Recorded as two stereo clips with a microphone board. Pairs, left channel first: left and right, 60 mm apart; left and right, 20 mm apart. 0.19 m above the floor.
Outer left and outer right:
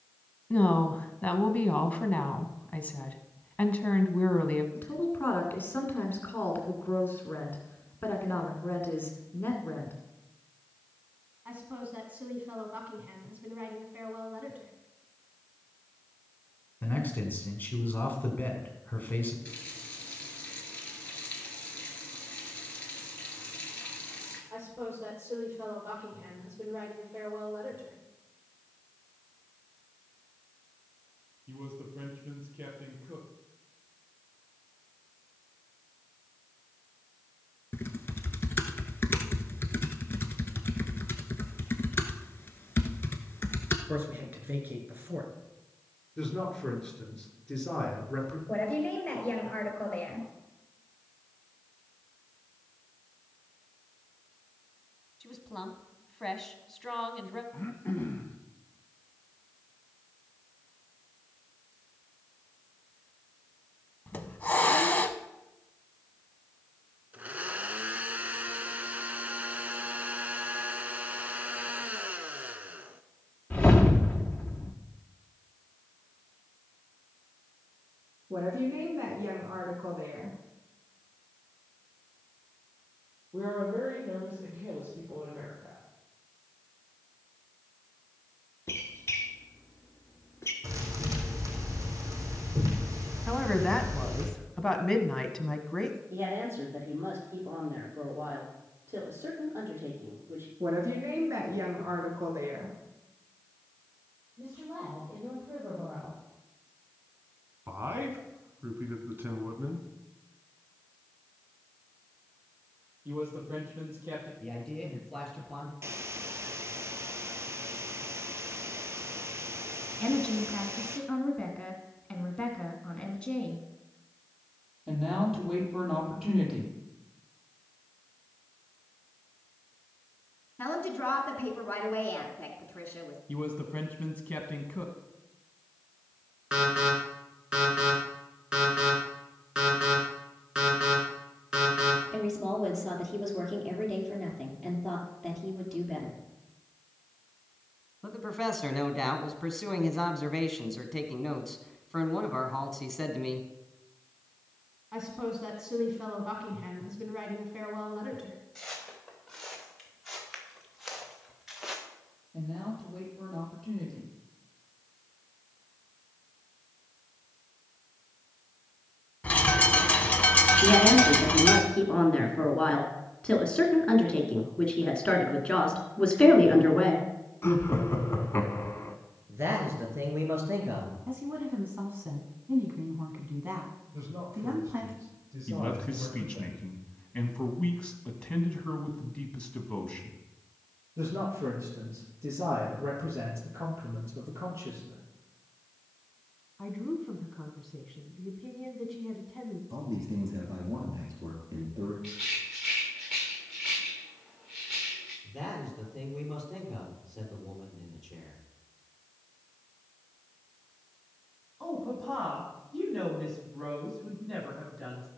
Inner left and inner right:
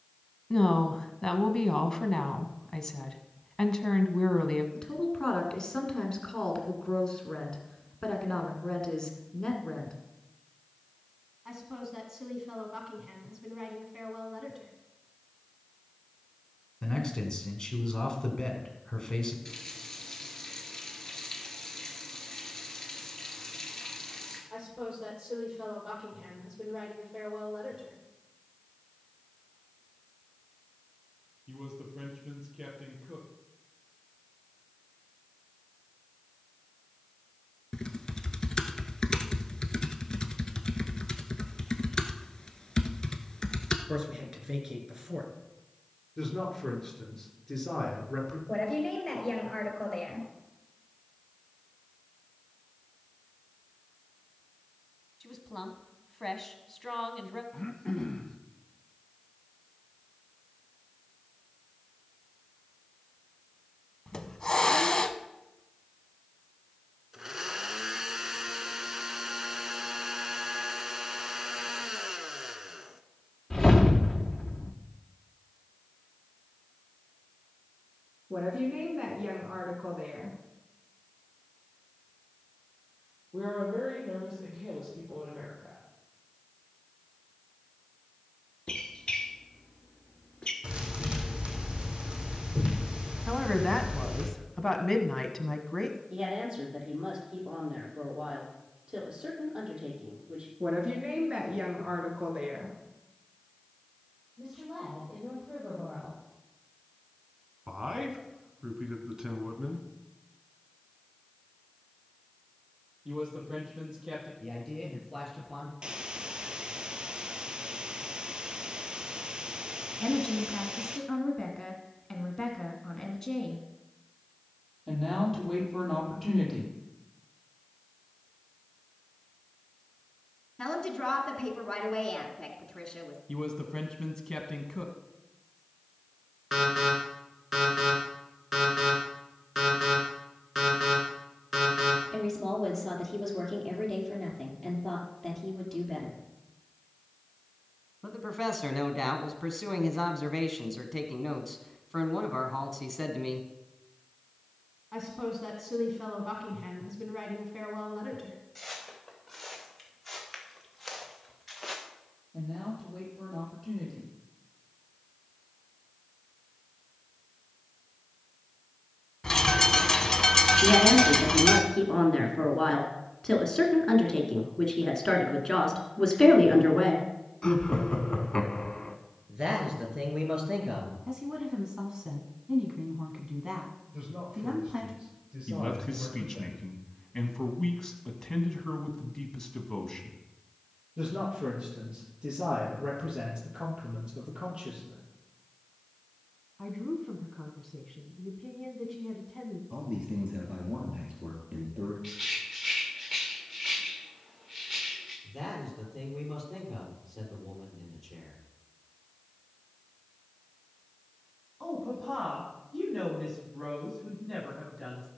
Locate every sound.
0.5 s a woman speaking: 25° left (ahead or behind), 1.1 m
4.7 s a woman speaking: 35° left (ahead or behind), 1.9 m
11.4 s a woman speaking: 30° right (ahead or behind), 1.8 m
16.8 s a man speaking: 30° left (ahead or behind), 2.0 m
19.4 s a running tap: 25° left (ahead or behind), 2 m
24.5 s a woman speaking: 35° right (ahead or behind), 6 m
31.5 s a man speaking: 35° right (ahead or behind), 3.5 m
37.7 s typing on a keyboard: 35° left (ahead or behind), 1.0 m
43.9 s a man speaking: 30° right (ahead or behind), 2.5 m
46.2 s a man speaking: 5° left (ahead or behind), 3 m
48.5 s a woman speaking: 20° left (ahead or behind), 3.5 m
55.2 s a woman speaking: 5° left (ahead or behind), 1.2 m
57.5 s throat clearing: 30° left (ahead or behind), 1.2 m
64.1 s a hiss: 30° left (ahead or behind), 0.7 m
67.1 s a blender: 25° right (ahead or behind), 0.7 m
73.5 s a whoosh: 15° left (ahead or behind), 3 m
78.3 s a woman speaking: 50° right (ahead or behind), 2 m
83.3 s a woman speaking: 30° right (ahead or behind), 6 m
88.7 s a squeak: 45° left (ahead or behind), 1.6 m
90.6 s a thud: 60° right (ahead or behind), 3.5 m
93.3 s a woman speaking: 10° left (ahead or behind), 1.1 m
96.1 s a woman speaking: 40° right (ahead or behind), 5 m
100.6 s a woman speaking: 60° right (ahead or behind), 3 m
104.4 s a woman speaking: 35° right (ahead or behind), 6.5 m
107.7 s a man speaking: 35° right (ahead or behind), 2 m
113.0 s a man speaking: 30° right (ahead or behind), 6 m
114.4 s a man speaking: 5° left (ahead or behind), 6 m
115.8 s a hiss: 50° right (ahead or behind), 1.0 m
120.0 s a woman speaking: 15° left (ahead or behind), 1.7 m
124.9 s a woman speaking: 5° right (ahead or behind), 5 m
130.6 s a woman speaking: 30° left (ahead or behind), 2.0 m
133.3 s a man speaking: 25° left (ahead or behind), 1.1 m
136.5 s an alarm: 15° right (ahead or behind), 3 m
142.1 s a woman speaking: centre (ahead or behind), 3.5 m
148.0 s a man speaking: 5° left (ahead or behind), 1.2 m
154.9 s a woman speaking: 10° right (ahead or behind), 1.5 m
158.6 s footsteps: 5° left (ahead or behind), 4.5 m; by 161.9 s 10° right (ahead or behind), 1.9 m
162.3 s a woman speaking: 5° left (ahead or behind), 6.5 m
169.2 s a bird: 25° left (ahead or behind), 0.9 m
170.6 s a woman speaking: 15° left (ahead or behind), 2 m
177.4 s laughter: 40° left (ahead or behind), 1.4 m
179.3 s a man speaking: 45° right (ahead or behind), 3.5 m
181.1 s a woman speaking: 35° right (ahead or behind), 1.3 m
183.9 s a man speaking: 60° right (ahead or behind), 4 m
185.5 s a man speaking: 15° left (ahead or behind), 1.4 m
191.0 s a man speaking: 45° right (ahead or behind), 4 m
196.6 s a woman speaking: centre (ahead or behind), 1.4 m
199.7 s a man speaking: 70° right (ahead or behind), 3.5 m
202.0 s a rattle: 5° right (ahead or behind), 7.5 m
205.2 s a man speaking: 5° right (ahead or behind), 5 m
211.6 s a woman speaking: centre (ahead or behind), 7.5 m